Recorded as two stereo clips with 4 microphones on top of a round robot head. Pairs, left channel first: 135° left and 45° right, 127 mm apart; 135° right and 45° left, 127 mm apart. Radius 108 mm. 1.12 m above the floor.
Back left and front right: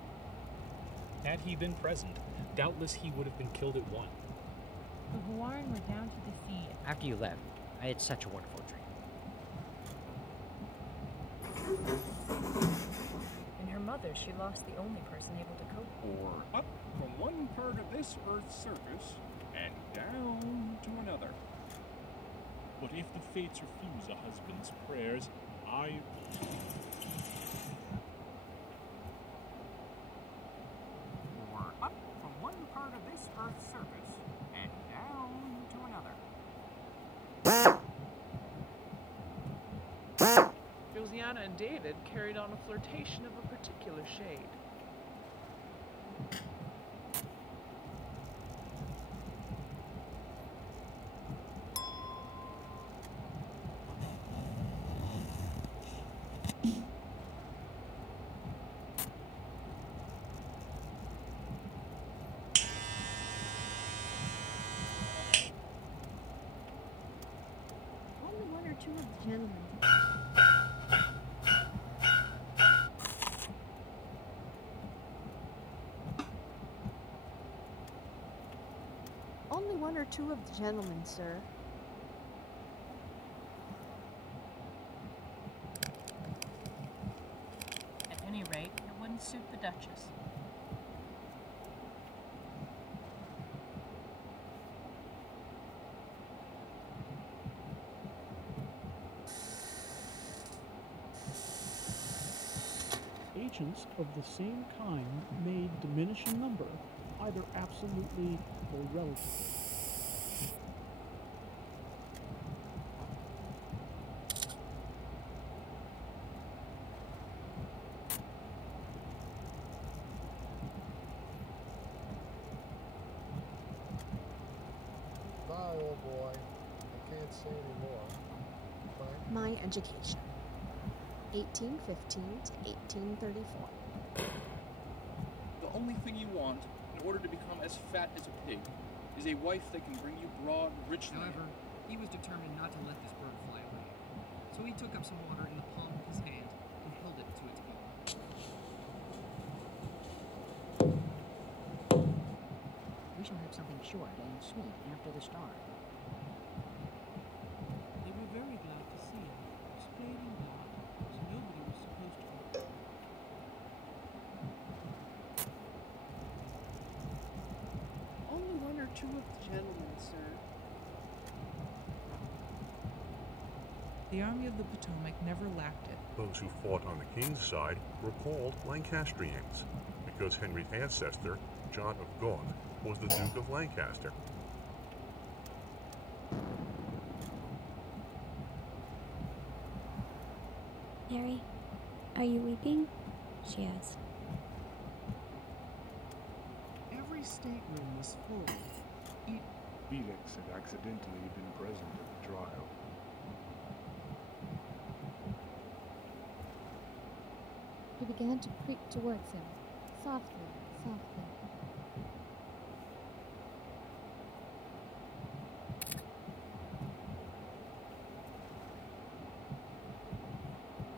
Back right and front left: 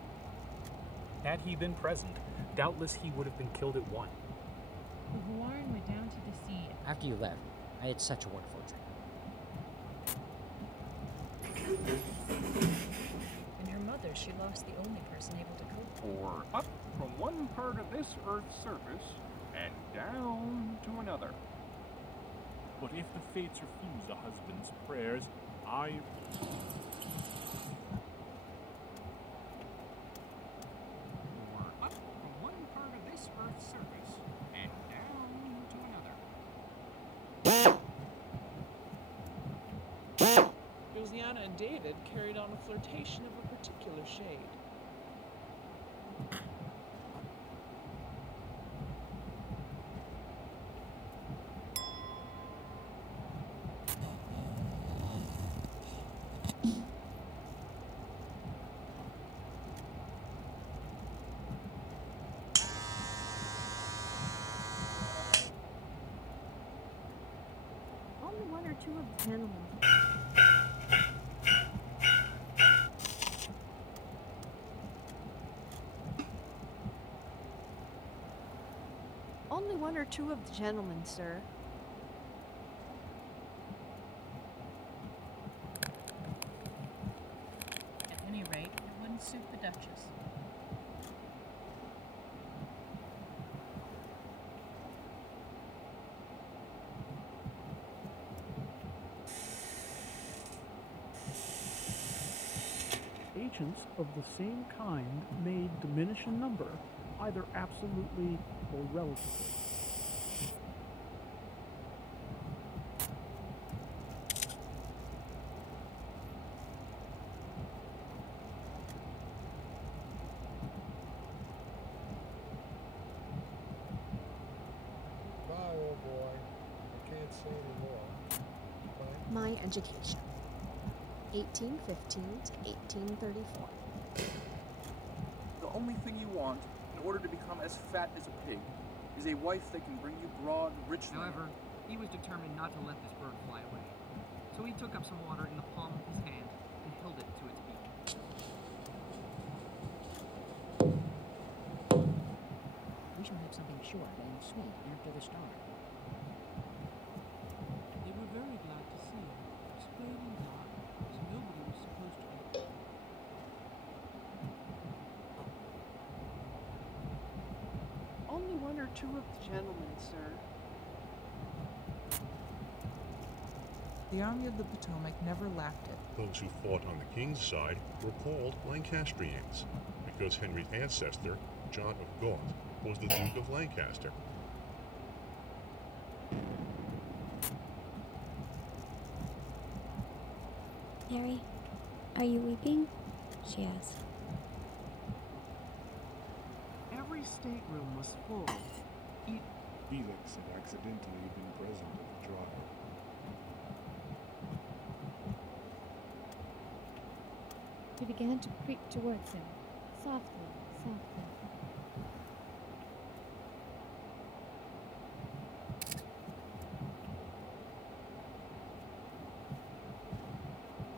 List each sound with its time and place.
1.2 s a man speaking: 30° right; by 4.2 s 25° right
5.1 s a woman speaking: 55° left
6.8 s a man speaking: 60° left
11.4 s a sliding door: 65° left
13.6 s a woman speaking: 55° left
16.0 s a man speaking: 125° left
22.8 s a man speaking: 150° left
26.1 s keys jangling: 100° left
31.4 s a man speaking: 60° left
37.5 s a drill: 20° left
40.9 s a woman speaking: 30° left
46.3 s knocking: 125° left
51.8 s a clink: 70° left
54.0 s a zipper: 95° left
56.6 s a snare drum: 10° right
62.5 s a buzzer: 20° right
68.2 s a woman speaking: 120° left
69.8 s hammering: 170° right
73.0 s chewing: 155° right
76.2 s a snare drum: 40° left
79.5 s a woman speaking: 140° left
85.8 s a crack: 30° right
88.1 s a woman speaking: 45° left
99.3 s a squeak: 15° left
103.3 s a man speaking: 60° right
109.2 s a hiss: 50° right
114.3 s a camera shutter: 105° right
125.4 s a man speaking: 15° left
129.3 s a woman speaking: straight ahead
134.2 s an explosion: 55° left
135.6 s a man speaking: 115° left
141.1 s a man speaking: 125° left
148.1 s tapping: 90° left
153.2 s a man speaking: 135° right
158.0 s a woman speaking: 100° left
162.5 s a cowbell: 110° right
168.3 s a woman speaking: 145° left
174.1 s a woman speaking: 70° right
176.2 s a man speaking: 25° left
183.1 s a clunk: 120° left
186.3 s an explosion: 70° left
191.1 s a woman speaking: 90° right
196.9 s a woman speaking: 55° right
198.5 s breaking glass: 50° right
199.9 s a man speaking: 50° left
208.0 s a woman speaking: 10° left
212.0 s a thud: 35° left
215.8 s a camera shutter: 55° left